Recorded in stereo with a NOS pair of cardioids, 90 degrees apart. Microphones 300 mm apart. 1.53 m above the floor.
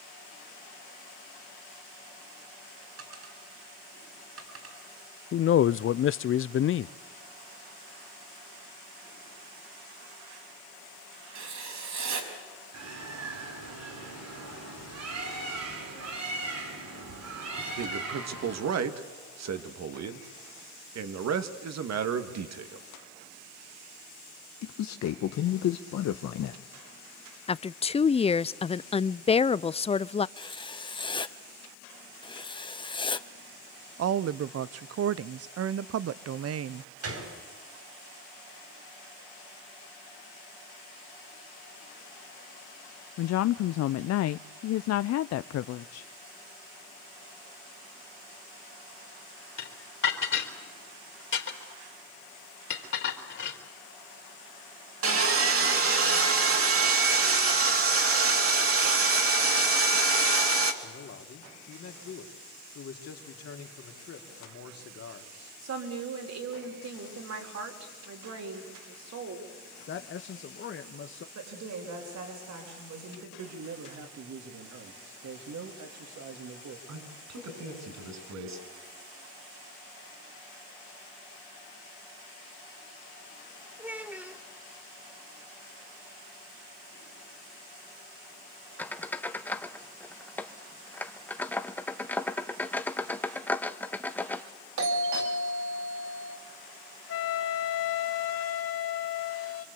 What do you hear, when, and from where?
3.0 s a dropped coin: 50° right, 5 m
5.3 s a man speaking: 45° left, 0.6 m
11.3 s writing: 70° right, 5.5 m
12.7 s a bird: 65° right, 6.5 m
17.8 s a man speaking: 60° right, 2 m
24.6 s a man speaking: 70° left, 1.2 m
27.5 s a woman speaking: 20° left, 0.5 m
30.4 s writing: 15° left, 1.1 m
34.0 s a woman speaking: 55° right, 0.7 m
37.0 s a gunshot: 55° right, 5 m
43.2 s a woman speaking: 55° left, 0.6 m
49.6 s dishes clattering: 45° left, 3.5 m
55.0 s sawing: 45° right, 3.5 m
60.8 s a man speaking: 50° left, 3 m
65.6 s a woman speaking: 60° right, 4.5 m
69.9 s a man speaking: 45° left, 1.3 m
71.3 s a woman speaking: 70° right, 6 m
73.4 s a man speaking: 60° right, 3 m
76.9 s a man speaking: 65° right, 7.5 m
83.8 s a child speaking: 5° right, 3 m
88.8 s a squeak: 5° left, 1.3 m
94.8 s a doorbell: 65° right, 4.5 m
97.1 s a flute: 50° left, 1.6 m